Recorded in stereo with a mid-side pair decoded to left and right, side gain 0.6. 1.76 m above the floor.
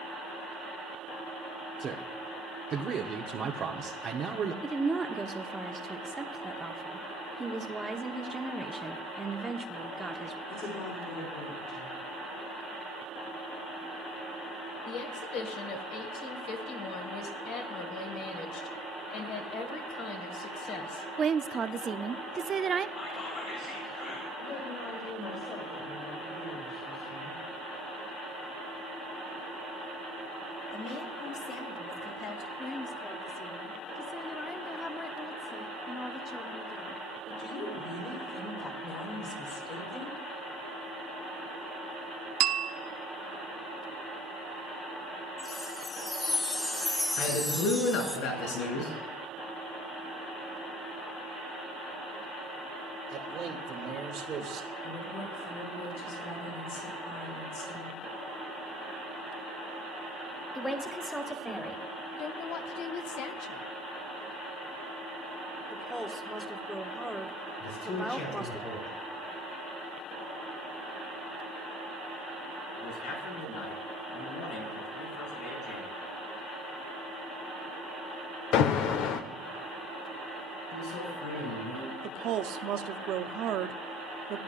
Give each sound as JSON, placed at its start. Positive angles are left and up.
{"t": 1.8, "sound": "a man speaking", "azimuth_deg": -45, "distance_m": 1.0}
{"t": 4.6, "sound": "a woman speaking", "azimuth_deg": -15, "distance_m": 1.1}
{"t": 10.5, "sound": "a woman speaking", "azimuth_deg": 65, "distance_m": 4.5}
{"t": 14.8, "sound": "a woman speaking", "azimuth_deg": 60, "distance_m": 1.8}
{"t": 21.2, "sound": "a woman speaking", "azimuth_deg": -35, "distance_m": 0.5}
{"t": 23.0, "sound": "whispering", "azimuth_deg": 65, "distance_m": 2.5}
{"t": 24.4, "sound": "a woman speaking", "azimuth_deg": 65, "distance_m": 3.0}
{"t": 30.7, "sound": "a woman speaking", "azimuth_deg": 55, "distance_m": 2.5}
{"t": 32.6, "sound": "a woman speaking", "azimuth_deg": 30, "distance_m": 0.9}
{"t": 37.3, "sound": "a woman speaking", "azimuth_deg": 50, "distance_m": 2.5}
{"t": 42.4, "sound": "a bell", "azimuth_deg": -70, "distance_m": 1.0}
{"t": 45.4, "sound": "a chime", "azimuth_deg": 30, "distance_m": 1.8}
{"t": 47.2, "sound": "a man speaking", "azimuth_deg": 65, "distance_m": 6.5}
{"t": 53.1, "sound": "a man speaking", "azimuth_deg": -55, "distance_m": 2.0}
{"t": 54.8, "sound": "a woman speaking", "azimuth_deg": 70, "distance_m": 6.0}
{"t": 60.5, "sound": "a man speaking", "azimuth_deg": 5, "distance_m": 1.5}
{"t": 62.2, "sound": "a woman speaking", "azimuth_deg": 65, "distance_m": 0.8}
{"t": 65.7, "sound": "a woman speaking", "azimuth_deg": 5, "distance_m": 1.0}
{"t": 67.6, "sound": "a man speaking", "azimuth_deg": 55, "distance_m": 4.0}
{"t": 72.8, "sound": "a man speaking", "azimuth_deg": 60, "distance_m": 5.0}
{"t": 78.5, "sound": "an alarm", "azimuth_deg": 65, "distance_m": 0.7}
{"t": 80.7, "sound": "a man speaking", "azimuth_deg": 65, "distance_m": 5.5}
{"t": 82.0, "sound": "a woman speaking", "azimuth_deg": -60, "distance_m": 0.7}